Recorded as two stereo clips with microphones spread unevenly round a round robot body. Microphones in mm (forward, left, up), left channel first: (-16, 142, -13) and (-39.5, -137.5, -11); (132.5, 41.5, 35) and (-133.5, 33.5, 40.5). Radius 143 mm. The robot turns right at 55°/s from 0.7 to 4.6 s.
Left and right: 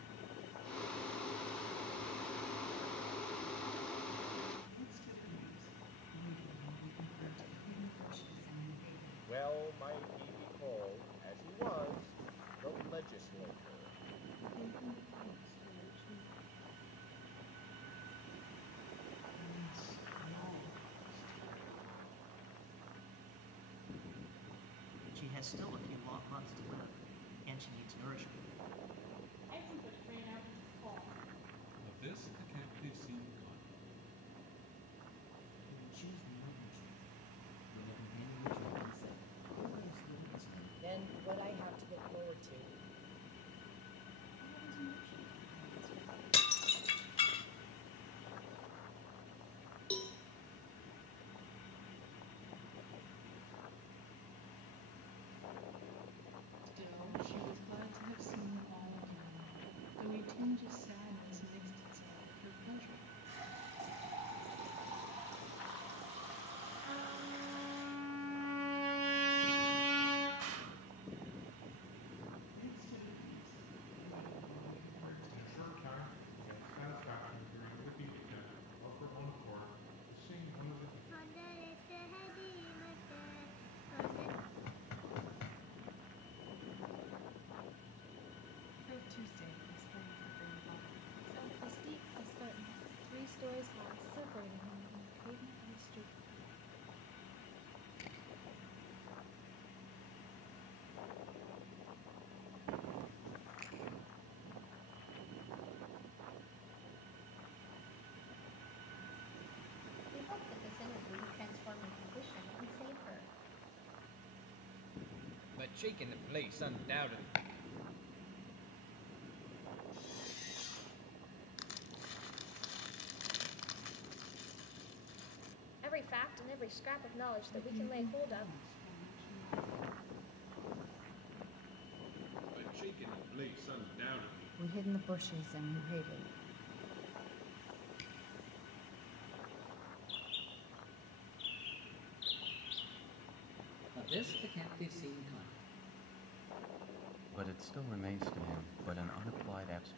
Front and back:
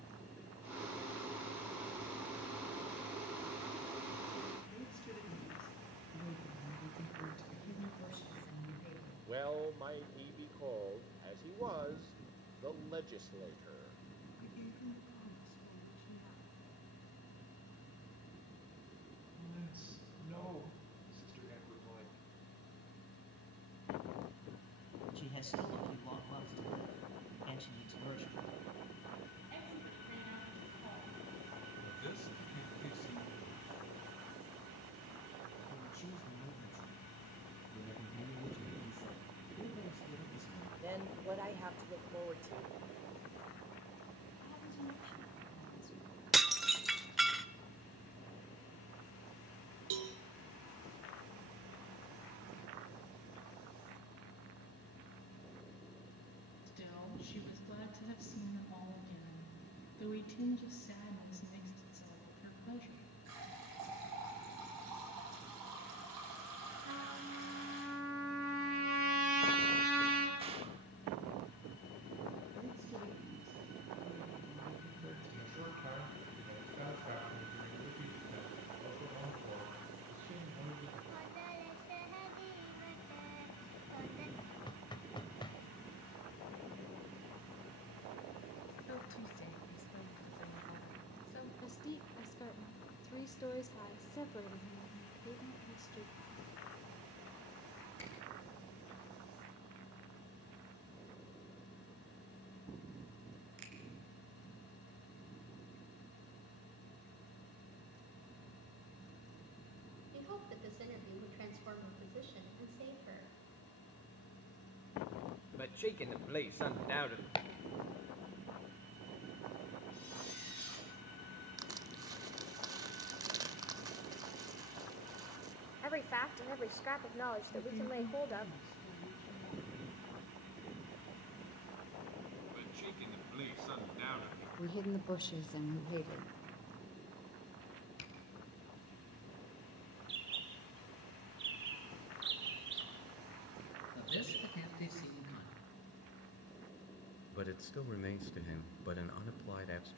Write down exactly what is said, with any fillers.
Thanks to the news, waiting and waiting for it to hidden bushes in New Haven. Well might he be called, as he was, the legislator. In whom the promise proved true. Yes, no, Stephen. She has still a few long months to live, and she needs nourishment. I see what Grand Rapids is called. But this I can't keep secret. I will choose my own destiny, where I can bring you to a peace life. Who knows little this man? Then what I have to look forward to. How does nourishment happen, Master? Still, she was glad to have seen them all again, though a tinge of sadness mixed itself with her pleasure. Thanks to the peace, waiting and waiting for it to... In a short time, the man's satisfaction with hearing other people chant of her own accord was singing one of the hymns. Built too safe, exclaimed Catherine aloud. Self-esteem. A Spartan, three stories high, separated him from the pavement of its streetcar. We hope that this interview will transform your position and save her. But shaking the place, undoubtedly. Every fact and every scrap of knowledge that we can lay hold of. But shaking the place, undoubtedly. We hid in the bushes in New Haven. Of this I can't be seen coming. But it still remains to him but an unapplied abstract.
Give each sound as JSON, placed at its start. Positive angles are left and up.
{"t": 4.7, "sound": "a woman speaking", "azimuth_deg": 90, "distance_m": 7.0}
{"t": 7.5, "sound": "a woman speaking", "azimuth_deg": 60, "distance_m": 5.5}
{"t": 9.3, "sound": "a man speaking", "azimuth_deg": 135, "distance_m": 0.9}
{"t": 14.4, "sound": "a woman speaking", "azimuth_deg": 15, "distance_m": 4.5}
{"t": 19.4, "sound": "a man speaking", "azimuth_deg": 100, "distance_m": 9.0}
{"t": 25.1, "sound": "a man speaking", "azimuth_deg": -70, "distance_m": 2.5}
{"t": 29.5, "sound": "a woman speaking", "azimuth_deg": -175, "distance_m": 7.5}
{"t": 31.8, "sound": "a man speaking", "azimuth_deg": -40, "distance_m": 2.5}
{"t": 35.7, "sound": "a man speaking", "azimuth_deg": 80, "distance_m": 3.0}
{"t": 40.8, "sound": "a woman speaking", "azimuth_deg": -105, "distance_m": 1.1}
{"t": 44.4, "sound": "a woman speaking", "azimuth_deg": 25, "distance_m": 3.0}
{"t": 46.3, "sound": "dishes clattering", "azimuth_deg": 90, "distance_m": 0.8}
{"t": 49.9, "sound": "a cowbell", "azimuth_deg": 170, "distance_m": 2.5}
{"t": 56.7, "sound": "a woman speaking", "azimuth_deg": -55, "distance_m": 6.5}
{"t": 63.2, "sound": "a running tap", "azimuth_deg": -160, "distance_m": 9.5}
{"t": 66.8, "sound": "a trumpet", "azimuth_deg": -135, "distance_m": 6.0}
{"t": 70.4, "sound": "a gunshot", "azimuth_deg": -115, "distance_m": 0.6}
{"t": 72.5, "sound": "a woman speaking", "azimuth_deg": 105, "distance_m": 7.5}
{"t": 75.3, "sound": "a man speaking", "azimuth_deg": 120, "distance_m": 7.5}
{"t": 81.1, "sound": "singing", "azimuth_deg": 170, "distance_m": 1.1}
{"t": 84.4, "sound": "knocking", "azimuth_deg": 70, "distance_m": 1.1}
{"t": 88.9, "sound": "a woman speaking", "azimuth_deg": 35, "distance_m": 2.0}
{"t": 91.6, "sound": "a woman speaking", "azimuth_deg": -50, "distance_m": 0.9}
{"t": 98.0, "sound": "a camera shutter", "azimuth_deg": 85, "distance_m": 7.5}
{"t": 103.6, "sound": "a finger snap", "azimuth_deg": -155, "distance_m": 4.0}
{"t": 110.1, "sound": "a woman speaking", "azimuth_deg": 170, "distance_m": 2.0}
{"t": 115.6, "sound": "a man speaking", "azimuth_deg": -70, "distance_m": 1.0}
{"t": 117.3, "sound": "chopping", "azimuth_deg": 70, "distance_m": 1.1}
{"t": 119.9, "sound": "a zipper", "azimuth_deg": 85, "distance_m": 7.5}
{"t": 121.6, "sound": "crushing", "azimuth_deg": 110, "distance_m": 0.6}
{"t": 125.8, "sound": "a woman speaking", "azimuth_deg": 70, "distance_m": 0.9}
{"t": 127.5, "sound": "a woman speaking", "azimuth_deg": 50, "distance_m": 2.0}
{"t": 132.5, "sound": "a man speaking", "azimuth_deg": -150, "distance_m": 3.0}
{"t": 134.6, "sound": "a woman speaking", "azimuth_deg": -35, "distance_m": 0.9}
{"t": 138.0, "sound": "a camera shutter", "azimuth_deg": 30, "distance_m": 2.5}
{"t": 140.1, "sound": "a bird", "azimuth_deg": 135, "distance_m": 3.0}
{"t": 143.9, "sound": "a man speaking", "azimuth_deg": -15, "distance_m": 5.5}
{"t": 147.3, "sound": "a man speaking", "azimuth_deg": -5, "distance_m": 1.1}